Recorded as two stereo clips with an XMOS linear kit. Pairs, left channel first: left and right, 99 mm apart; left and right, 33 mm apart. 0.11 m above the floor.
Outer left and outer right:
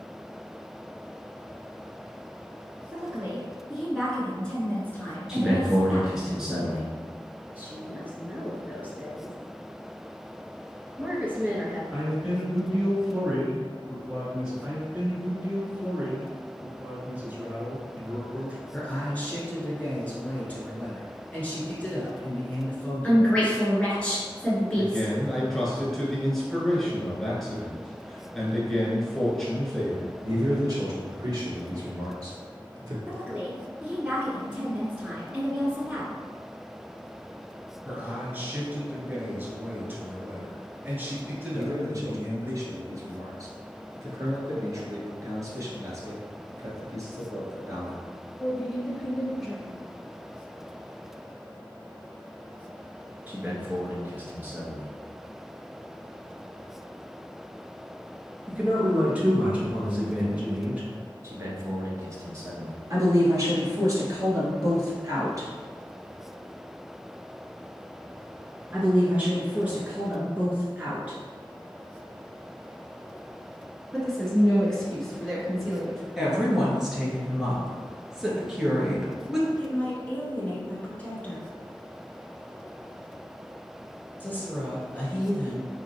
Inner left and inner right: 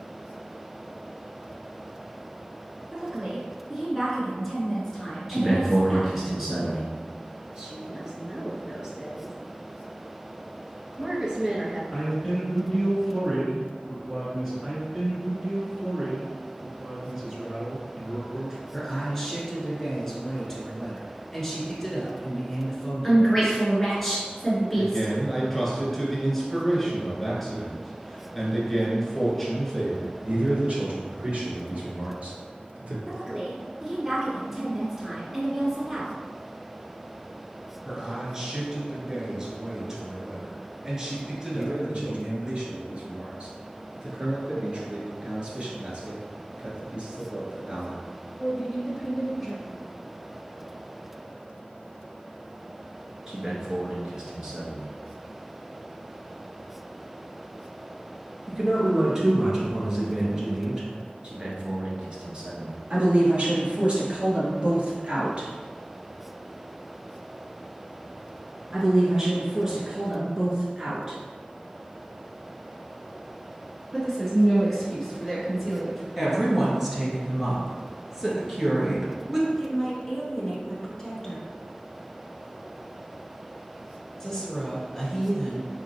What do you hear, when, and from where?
2.9 s a woman speaking: 20° right (ahead or behind), 1.2 m; by 6.1 s 35° left (ahead or behind), 1.8 m
5.3 s a man speaking: 5° right (ahead or behind), 1.3 m
7.5 s a woman speaking: 20° right (ahead or behind), 1.4 m
11.9 s a man speaking: 10° right (ahead or behind), 1.5 m
14.6 s a man speaking: 15° right (ahead or behind), 1.1 m
18.7 s a man speaking: 15° left (ahead or behind), 1.2 m
23.0 s a woman speaking: 15° left (ahead or behind), 1.4 m
24.8 s a man speaking: 5° left (ahead or behind), 1.6 m
30.2 s a man speaking: 40° right (ahead or behind), 1.9 m
33.1 s a woman speaking: 10° right (ahead or behind), 1.2 m
37.9 s a man speaking: 20° right (ahead or behind), 1.3 m
41.5 s a man speaking: 35° right (ahead or behind), 1.4 m
48.4 s a woman speaking: centre (ahead or behind), 1.8 m
53.3 s a man speaking: 20° right (ahead or behind), 1.4 m
58.5 s a man speaking: 15° right (ahead or behind), 1.5 m
61.2 s a man speaking: 35° right (ahead or behind), 1.2 m
62.9 s a woman speaking: 35° right (ahead or behind), 1.6 m
68.7 s a woman speaking: 15° right (ahead or behind), 1.1 m
73.9 s a woman speaking: 5° left (ahead or behind), 1.7 m
76.2 s a woman speaking: 5° right (ahead or behind), 1.4 m
79.6 s a woman speaking: 15° left (ahead or behind), 1.2 m
84.2 s a woman speaking: 20° left (ahead or behind), 1.4 m